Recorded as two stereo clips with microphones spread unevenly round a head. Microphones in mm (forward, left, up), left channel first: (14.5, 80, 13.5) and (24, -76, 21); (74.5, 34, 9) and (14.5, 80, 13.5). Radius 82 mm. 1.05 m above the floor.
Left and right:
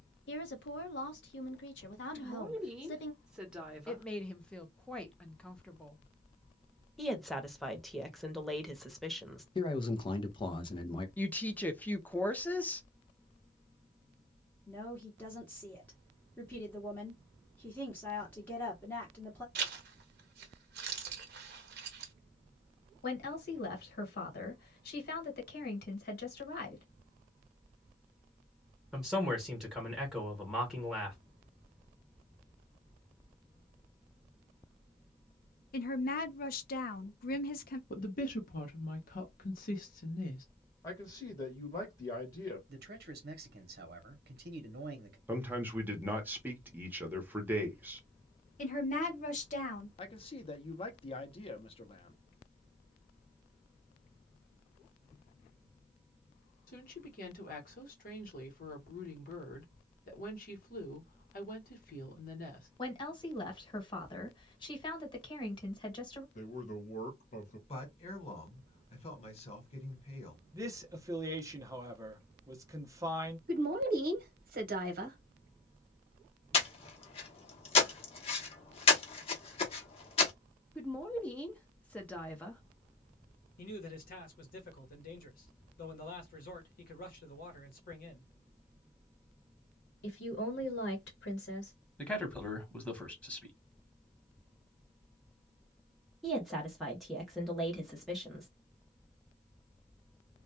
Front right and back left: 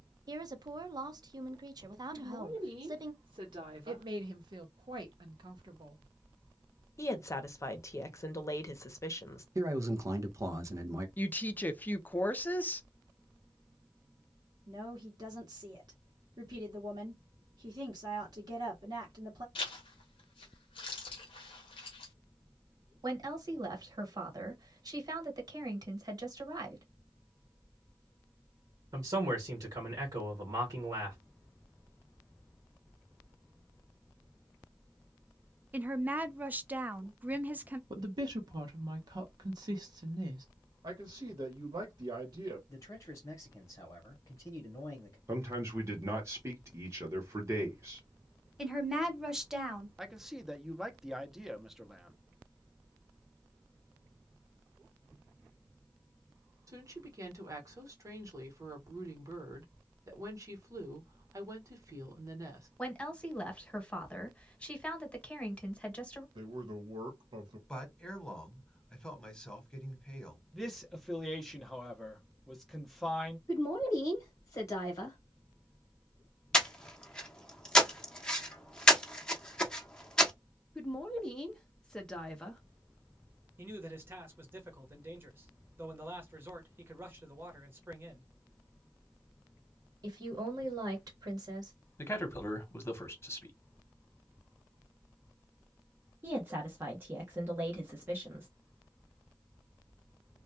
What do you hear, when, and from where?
0.3 s a woman speaking: 110° left, 0.7 m
2.1 s a woman speaking: 175° right, 0.8 m
3.9 s a woman speaking: 175° left, 0.5 m
7.0 s a woman speaking: 5° left, 0.8 m
9.6 s a man speaking: 130° left, 0.6 m
11.2 s a woman speaking: 20° left, 0.6 m
14.7 s a woman speaking: 165° left, 0.9 m
19.6 s a zipper: 65° right, 0.8 m
23.0 s a woman speaking: 110° left, 1.3 m
28.9 s a man speaking: 175° right, 1.2 m
35.7 s a woman speaking: 75° left, 0.6 m
37.9 s a woman speaking: 120° left, 0.8 m
40.8 s a man speaking: 155° left, 1.1 m
42.7 s a man speaking: 90° right, 0.9 m
45.3 s a man speaking: 165° right, 0.8 m
48.6 s a woman speaking: 60° left, 1.1 m
50.0 s a man speaking: 55° left, 0.7 m
56.7 s a woman speaking: 105° left, 1.1 m
62.8 s a woman speaking: 35° left, 1.2 m
66.3 s a man speaking: 135° left, 1.0 m
67.7 s a man speaking: 40° left, 1.1 m
70.5 s a man speaking: 115° right, 0.7 m
73.5 s a woman speaking: 80° right, 1.0 m
76.5 s breathing: 40° left, 0.8 m
80.8 s a woman speaking: 25° left, 0.6 m
83.6 s a man speaking: 85° left, 1.0 m
90.0 s a woman speaking: 105° left, 1.3 m
92.0 s a man speaking: 15° left, 1.0 m
96.2 s a woman speaking: straight behind, 0.8 m